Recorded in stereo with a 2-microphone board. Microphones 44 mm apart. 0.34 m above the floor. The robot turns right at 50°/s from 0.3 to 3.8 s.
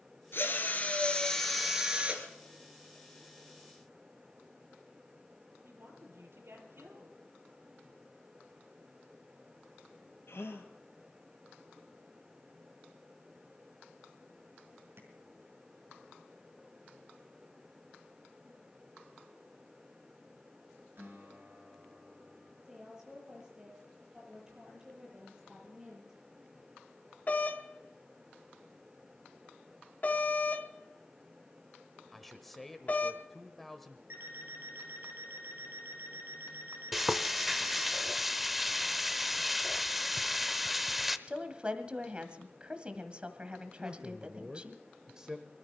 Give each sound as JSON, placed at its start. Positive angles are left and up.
{"t": 0.3, "sound": "a drill", "azimuth_deg": 115, "distance_m": 3.5}
{"t": 5.6, "sound": "a woman speaking", "side_deg": -65, "distance_m": 6.5}
{"t": 10.3, "sound": "a gasp", "side_deg": 70, "distance_m": 3.0}
{"t": 15.0, "sound": "tapping", "side_deg": -60, "distance_m": 4.5}
{"t": 21.0, "sound": "a guitar", "side_deg": -55, "distance_m": 4.0}
{"t": 22.6, "sound": "a woman speaking", "side_deg": -15, "distance_m": 9.5}
{"t": 27.3, "sound": "a doorbell", "side_deg": 40, "distance_m": 1.8}
{"t": 32.1, "sound": "a man speaking", "side_deg": 5, "distance_m": 1.0}
{"t": 34.1, "sound": "an alarm clock", "side_deg": -55, "distance_m": 4.0}
{"t": 36.9, "sound": "frying", "side_deg": -5, "distance_m": 0.6}
{"t": 41.3, "sound": "a woman speaking", "side_deg": -25, "distance_m": 1.6}
{"t": 43.8, "sound": "a man speaking", "side_deg": -15, "distance_m": 0.9}